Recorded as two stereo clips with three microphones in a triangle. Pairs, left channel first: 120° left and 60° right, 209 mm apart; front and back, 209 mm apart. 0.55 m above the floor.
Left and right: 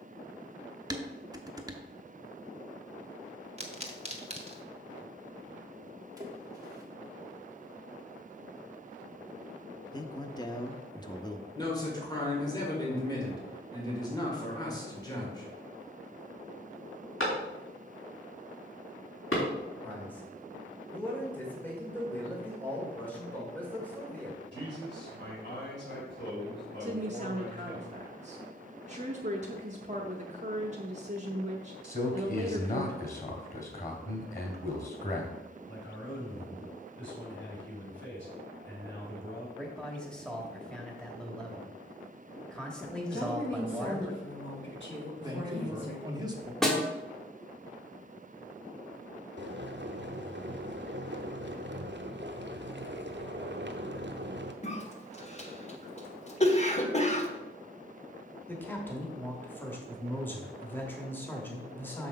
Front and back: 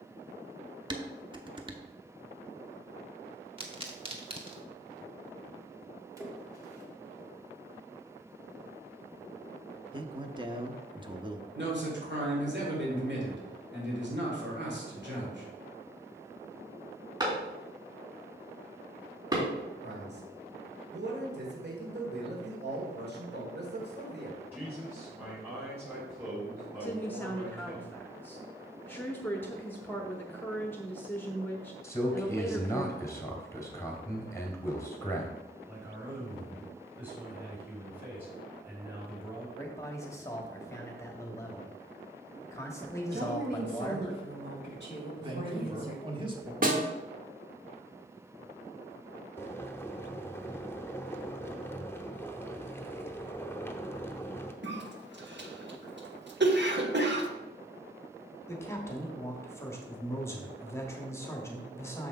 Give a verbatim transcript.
Link went down and told Little. No such crime has ever been committed, and it is not for us to judge. Hans, you are anticipating the will of the all-Russian daughters of Sophia. Jesus, my eyes I close. Sidney sounded Halifax. Shrewsbury took his part with a courage and decision which... Silk is not as soft as cotton and will scrap. Like our own wound, this one had a human face, and now the broad... Great bodies of salt are found at that low level, constantly dissolved by water. For a moment or two before you answer. On his point. The captain walked first with Moser, a veteran sergeant, beside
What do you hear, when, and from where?
0.9 s dishes clattering: 125° right, 0.7 m
3.6 s a pop: 120° right, 1.1 m
6.2 s a splash: 120° right, 1.5 m
9.9 s a man speaking: 160° left, 0.7 m
11.6 s a man speaking: 170° right, 2.5 m
17.2 s a clap: 110° left, 3.5 m
19.8 s a man speaking: 160° right, 2 m
24.5 s a man speaking: 100° left, 2.5 m
26.8 s a woman speaking: 70° right, 0.7 m
31.8 s a man speaking: 75° left, 2 m
35.7 s a man speaking: 100° left, 3.5 m
39.6 s a man speaking: 40° left, 1.3 m
43.1 s a woman speaking: 150° left, 2.5 m
45.2 s a man speaking: 125° right, 1.3 m
46.6 s a snare drum: 155° right, 1.2 m
49.4 s boiling: 75° right, 0.7 m
54.6 s a cough: 170° left, 1.3 m
58.5 s a man speaking: 55° left, 1.2 m